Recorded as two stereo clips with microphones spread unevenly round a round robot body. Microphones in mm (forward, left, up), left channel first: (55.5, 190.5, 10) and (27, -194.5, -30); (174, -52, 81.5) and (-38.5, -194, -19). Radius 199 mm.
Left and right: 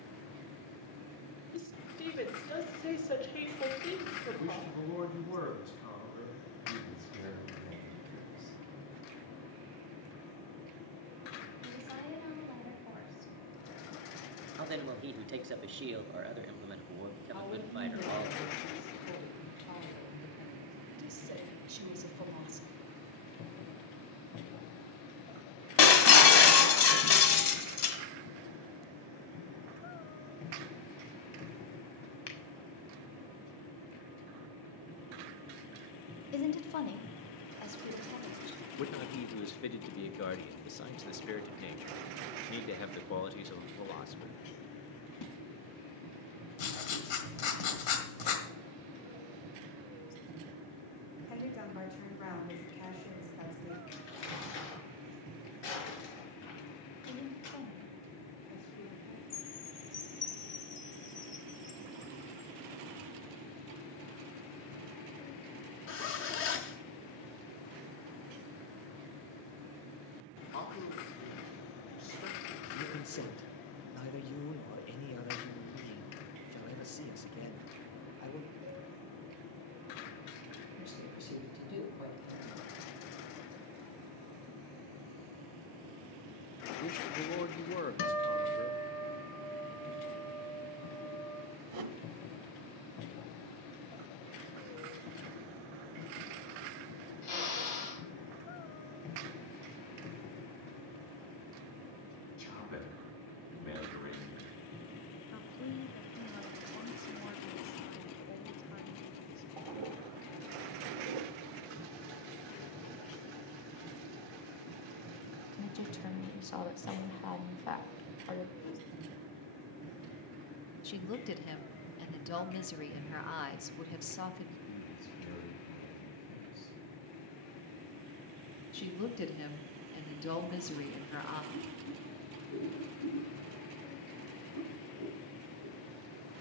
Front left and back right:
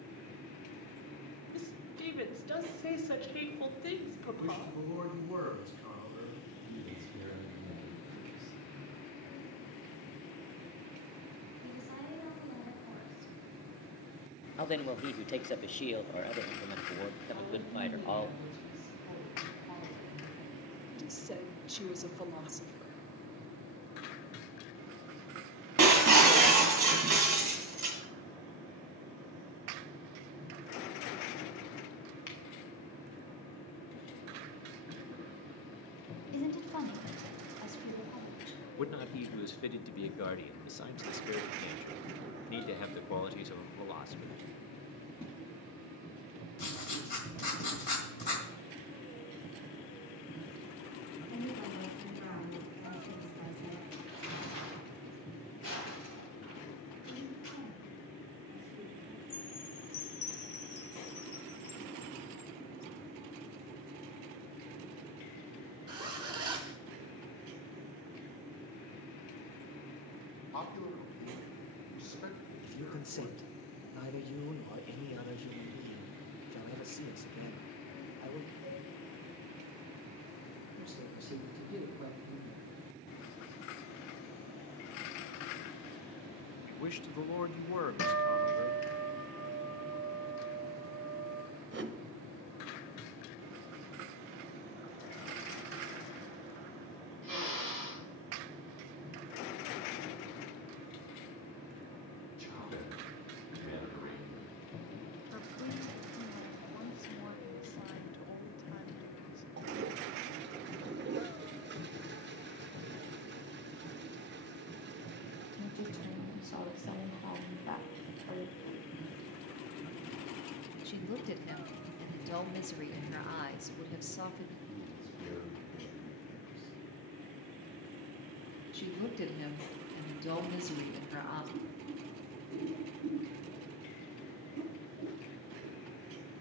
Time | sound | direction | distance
1.5 | a woman speaking | 15° left | 2.5 m
4.2 | a man speaking | 55° left | 5 m
6.7 | a man speaking | 85° left | 4 m
11.6 | a woman speaking | 55° left | 4.5 m
14.6 | a man speaking | 40° right | 0.9 m
17.3 | a woman speaking | 65° left | 1.8 m
20.9 | a woman speaking | 65° right | 1.3 m
25.8 | breaking glass | 140° left | 1.6 m
32.3 | a finger snap | 65° left | 1.8 m
36.3 | a woman speaking | 70° left | 1.4 m
38.8 | a man speaking | 45° left | 0.6 m
45.2 | a splash | 90° left | 1.8 m
46.6 | writing | 70° left | 1.9 m
51.3 | a woman speaking | 95° left | 2.5 m
53.9 | crumpling | 95° left | 7.5 m
57.1 | a woman speaking | 115° left | 1.6 m
59.3 | a chime | 20° left | 0.9 m
65.9 | a zipper | 150° left | 0.7 m
70.5 | a man speaking | 30° left | 2.0 m
72.6 | a man speaking | 45° left | 1.0 m
78.6 | a cowbell | 60° left | 4.5 m
80.8 | a man speaking | 75° left | 5.5 m
86.6 | a man speaking | 15° left | 0.7 m
88.0 | a guitar | 55° left | 2.0 m
91.7 | a whoosh | 90° right | 1.1 m
97.2 | a drill | 125° left | 4.5 m
102.4 | a man speaking | 80° left | 6 m
105.3 | a woman speaking | 30° left | 1.0 m
109.6 | a toilet flushing | 110° right | 0.5 m
115.6 | a woman speaking | 110° left | 1.0 m
118.6 | a whoosh | 60° left | 1.7 m
120.8 | a woman speaking | 85° left | 0.5 m
124.7 | a man speaking | 135° left | 4 m
128.7 | a woman speaking | 90° left | 0.9 m
131.5 | boiling | 105° left | 7 m